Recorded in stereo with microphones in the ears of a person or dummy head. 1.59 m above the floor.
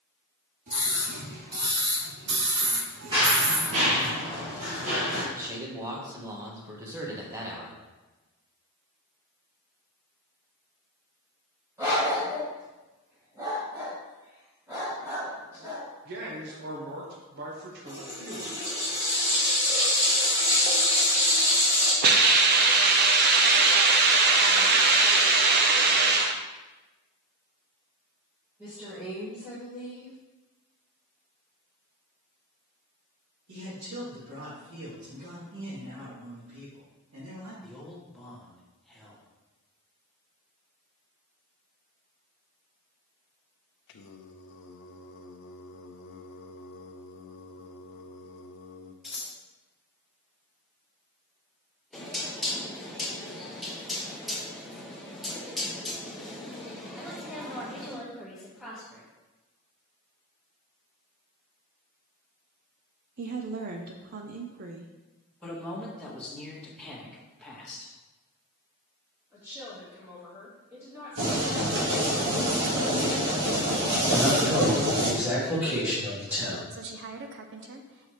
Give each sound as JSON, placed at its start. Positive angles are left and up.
{"t": 0.7, "sound": "a scream", "side_deg": -40, "distance_m": 2.5}
{"t": 3.1, "sound": "running footsteps", "side_deg": -20, "distance_m": 1.7}
{"t": 5.3, "sound": "a man speaking", "side_deg": -20, "distance_m": 1.4}
{"t": 11.8, "sound": "a dog barking", "side_deg": -10, "distance_m": 1.9}
{"t": 16.1, "sound": "a man speaking", "side_deg": -60, "distance_m": 0.9}
{"t": 17.9, "sound": "a running tap", "side_deg": -15, "distance_m": 1.7}
{"t": 22.0, "sound": "a hiss", "side_deg": -50, "distance_m": 0.6}
{"t": 28.6, "sound": "a woman speaking", "side_deg": -10, "distance_m": 1.9}
{"t": 33.5, "sound": "a man speaking", "side_deg": -85, "distance_m": 2.5}
{"t": 37.6, "sound": "a man speaking", "side_deg": 5, "distance_m": 1.5}
{"t": 43.9, "sound": "singing", "side_deg": 60, "distance_m": 0.6}
{"t": 49.0, "sound": "scissors", "side_deg": 0, "distance_m": 2.0}
{"t": 51.9, "sound": "knocking", "side_deg": 0, "distance_m": 1.4}
{"t": 57.0, "sound": "a woman speaking", "side_deg": -5, "distance_m": 1.3}
{"t": 63.2, "sound": "a woman speaking", "side_deg": -45, "distance_m": 0.5}
{"t": 65.4, "sound": "a man speaking", "side_deg": 5, "distance_m": 1.7}
{"t": 69.3, "sound": "a woman speaking", "side_deg": -10, "distance_m": 2.5}
{"t": 71.2, "sound": "boiling", "side_deg": -75, "distance_m": 1.7}
{"t": 74.1, "sound": "a man speaking", "side_deg": -10, "distance_m": 2.0}
{"t": 76.7, "sound": "a woman speaking", "side_deg": -50, "distance_m": 0.6}